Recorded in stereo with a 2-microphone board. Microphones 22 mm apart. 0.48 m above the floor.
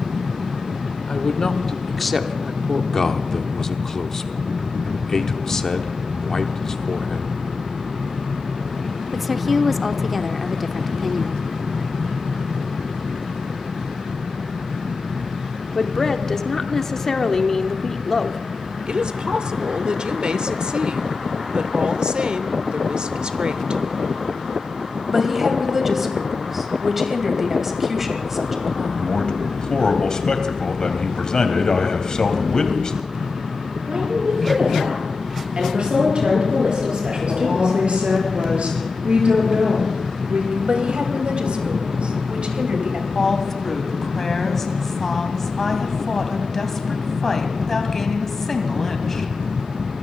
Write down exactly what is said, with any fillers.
I would not accept my poor God that was a close one, Ato said, and wiped his forehead. But Sir Hugh was altogether of a different opinion. But bread does not necessarily mean the wheat loaf. It is possible that you may succeed, but all the same, the risk is great. But he had religious scruples, which hindered the execution of such a plan. A more deplorable spectacle than he presented I have seldom witnessed. Why did we do that? And Priscilla turned to the list of special students. All they said was, we don't know. We... But he had religious scruples, which hindered the all through the prayers and psalms, I have fought a desperate fight without gaining a single inch.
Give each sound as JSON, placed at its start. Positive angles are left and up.
{"t": 1.1, "sound": "a woman speaking", "side_deg": 45, "distance_m": 1.3}
{"t": 2.9, "sound": "a man speaking", "side_deg": 20, "distance_m": 0.9}
{"t": 9.1, "sound": "a woman speaking", "side_deg": -5, "distance_m": 0.8}
{"t": 15.8, "sound": "a woman speaking", "side_deg": 20, "distance_m": 0.8}
{"t": 18.9, "sound": "a woman speaking", "side_deg": -55, "distance_m": 1.1}
{"t": 25.1, "sound": "a woman speaking", "side_deg": -10, "distance_m": 2.5}
{"t": 29.0, "sound": "a man speaking", "side_deg": 40, "distance_m": 2.0}
{"t": 33.9, "sound": "a woman speaking", "side_deg": -60, "distance_m": 8.5}
{"t": 37.3, "sound": "a woman speaking", "side_deg": -85, "distance_m": 7.5}
{"t": 40.6, "sound": "a woman speaking", "side_deg": -65, "distance_m": 3.0}
{"t": 43.1, "sound": "a woman speaking", "side_deg": 20, "distance_m": 2.5}